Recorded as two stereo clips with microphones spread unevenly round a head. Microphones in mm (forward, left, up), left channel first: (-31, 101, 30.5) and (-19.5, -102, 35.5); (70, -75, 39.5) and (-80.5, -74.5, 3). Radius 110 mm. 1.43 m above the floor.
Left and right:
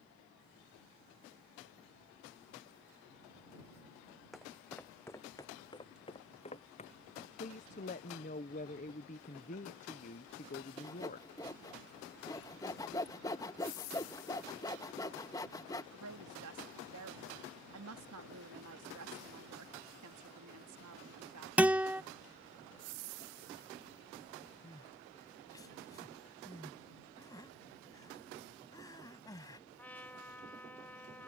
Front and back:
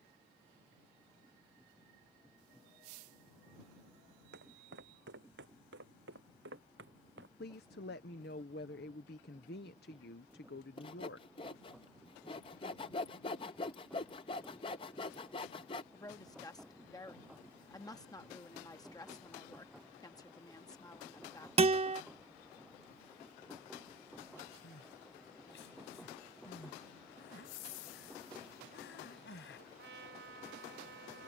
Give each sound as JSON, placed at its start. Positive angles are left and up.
{"t": 4.3, "sound": "footsteps", "azimuth_deg": -175}
{"t": 7.4, "sound": "a woman speaking", "azimuth_deg": 40}
{"t": 10.8, "sound": "sawing", "azimuth_deg": 25}
{"t": 15.9, "sound": "a woman speaking", "azimuth_deg": -65}
{"t": 21.6, "sound": "a guitar", "azimuth_deg": -160}
{"t": 24.6, "sound": "crying", "azimuth_deg": 20}
{"t": 29.8, "sound": "a trumpet", "azimuth_deg": 175}